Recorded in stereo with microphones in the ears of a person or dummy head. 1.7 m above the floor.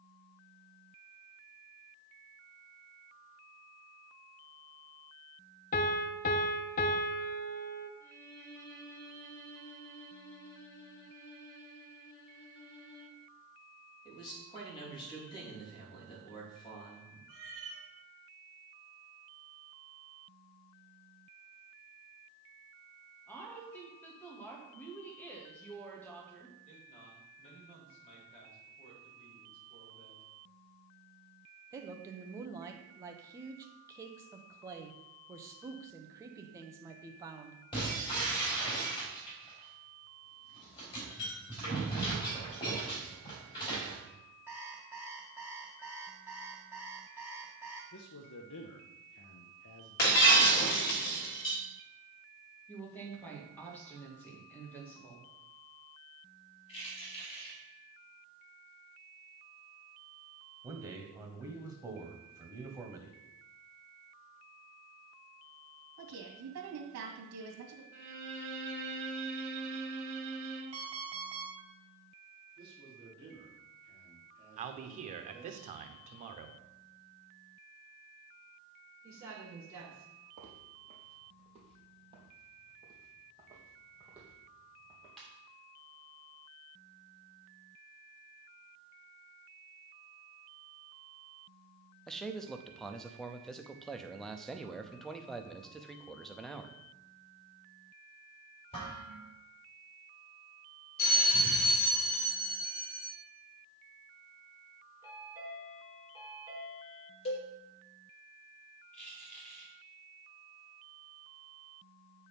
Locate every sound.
5.7 s a piano: 40° left (ahead or behind), 0.5 m
8.0 s a violin: 50° left (ahead or behind), 1.6 m
14.1 s a man speaking: 25° left (ahead or behind), 3 m
17.3 s a cat meowing: 40° right (ahead or behind), 1.6 m
23.3 s a woman speaking: 10° left (ahead or behind), 1.5 m
26.7 s a man speaking: 35° left (ahead or behind), 3.5 m
31.7 s a woman speaking: 15° right (ahead or behind), 1.1 m
37.7 s breaking glass: 25° left (ahead or behind), 4 m
44.5 s an alarm clock: 5° right (ahead or behind), 1.2 m
47.9 s a man speaking: 70° left (ahead or behind), 0.7 m
50.0 s breaking glass: 50° left (ahead or behind), 1.7 m
52.7 s a woman speaking: 10° left (ahead or behind), 2.5 m
56.7 s keys jangling: 35° left (ahead or behind), 3 m
60.6 s a man speaking: 15° right (ahead or behind), 1.1 m
66.0 s a woman speaking: 75° right (ahead or behind), 2.5 m
67.9 s a violin: 85° right, 2.5 m
70.7 s an alarm clock: 35° right (ahead or behind), 1.6 m
72.6 s a man speaking: 25° right (ahead or behind), 4 m
74.6 s a man speaking: 35° right (ahead or behind), 0.9 m
79.0 s a woman speaking: 15° right (ahead or behind), 4 m
80.4 s footsteps: 40° right (ahead or behind), 2.5 m; by 85.1 s 5° right (ahead or behind), 4 m
85.2 s a ringtone: centre (ahead or behind), 3 m
92.1 s a man speaking: centre (ahead or behind), 0.6 m
98.7 s dishes clattering: 35° left (ahead or behind), 4 m
101.0 s a bell: 50° left (ahead or behind), 1.5 m
105.0 s a chime: 10° right (ahead or behind), 4.5 m
107.2 s a cowbell: 35° left (ahead or behind), 1.2 m
108.9 s keys jangling: 10° left (ahead or behind), 3 m